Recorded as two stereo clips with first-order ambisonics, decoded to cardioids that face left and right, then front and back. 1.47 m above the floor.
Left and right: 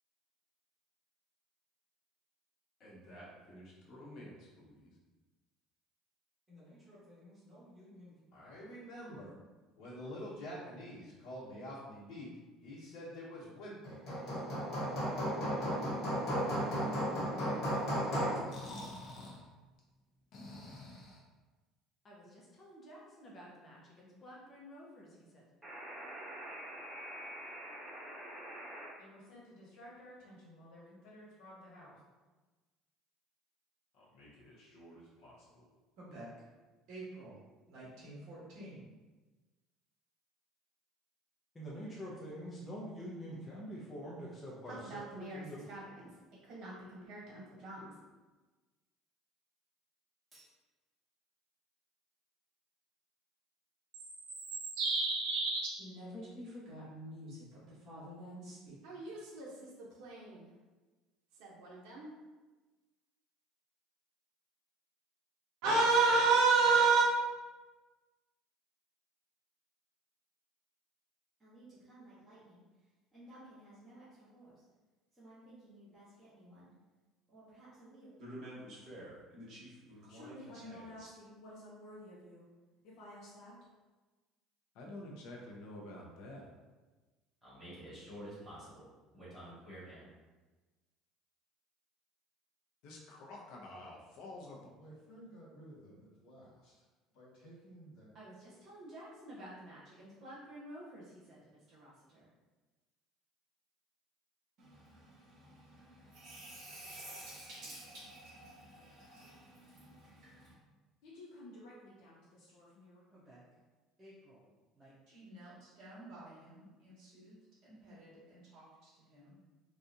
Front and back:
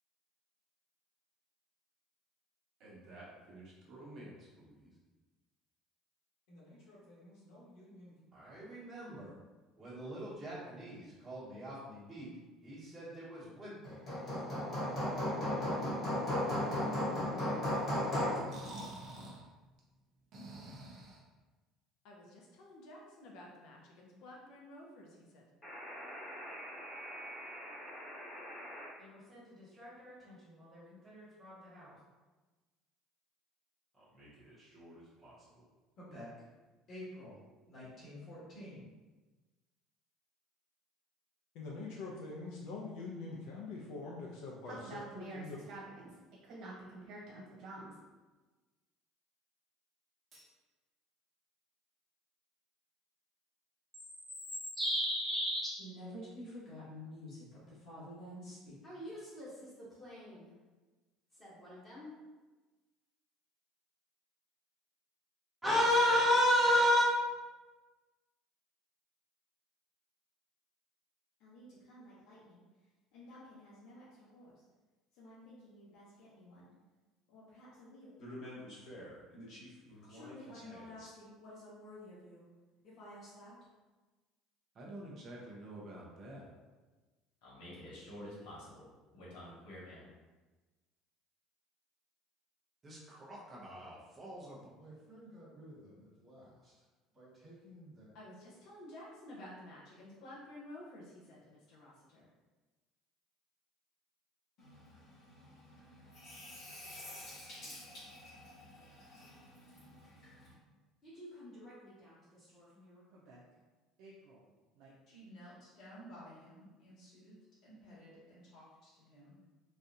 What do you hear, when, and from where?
2.8 s a man speaking: 145° left, 1.3 m; by 5.0 s 90° left, 0.5 m
6.5 s a man speaking: 10° right, 1.5 m
8.3 s a man speaking: 100° left, 1.2 m
13.8 s hammering: 60° left, 1.3 m
18.5 s snoring: 130° left, 0.6 m
22.1 s a woman speaking: 25° left, 0.7 m
25.6 s a buzzer: 30° right, 1.1 m
29.0 s a woman speaking: 95° left, 1.5 m
33.9 s a man speaking: 85° left, 0.8 m
36.0 s a woman speaking: 55° right, 1.3 m
41.5 s a man speaking: 15° left, 0.5 m
44.6 s a woman speaking: 140° right, 0.8 m
50.3 s cutlery clinking: 150° right, 0.7 m
53.9 s a bird: 90° right, 0.7 m
55.8 s a woman speaking: 40° right, 1.6 m
58.8 s a woman speaking: 75° right, 0.8 m
65.6 s a scream: 95° right, 0.9 m
71.4 s a woman speaking: 10° right, 1.1 m
78.2 s a man speaking: 40° right, 1.4 m
80.1 s a woman speaking: 55° left, 0.7 m
84.8 s a man speaking: 120° left, 0.7 m
87.4 s a man speaking: straight ahead, 1.6 m
92.8 s a man speaking: 110° left, 0.7 m
94.8 s a man speaking: 100° left, 1.7 m
98.2 s a woman speaking: 35° right, 0.8 m
104.6 s a running tap: 50° right, 1.7 m
111.0 s a woman speaking: 75° left, 0.7 m
113.1 s a woman speaking: 170° right, 0.6 m
115.1 s a woman speaking: 45° right, 1.7 m